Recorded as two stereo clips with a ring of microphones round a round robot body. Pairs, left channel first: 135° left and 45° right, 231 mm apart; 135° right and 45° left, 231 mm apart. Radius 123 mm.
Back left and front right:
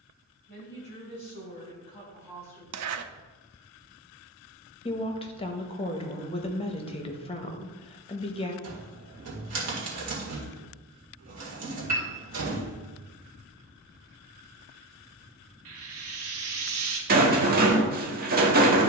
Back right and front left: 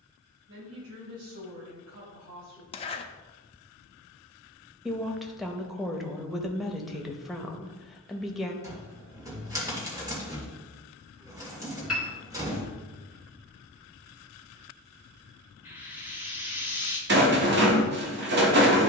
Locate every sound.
0.5 s a woman speaking: 80° left, 3.5 m; by 2.6 s 55° left, 5 m
2.7 s a zipper: 70° right, 0.5 m
4.8 s a woman speaking: 135° left, 0.9 m
8.6 s a cupboard door: 30° right, 2.0 m
11.9 s a piano: 45° right, 2.5 m
15.7 s frying: 35° right, 1.3 m
17.1 s a rattle: 5° left, 1.2 m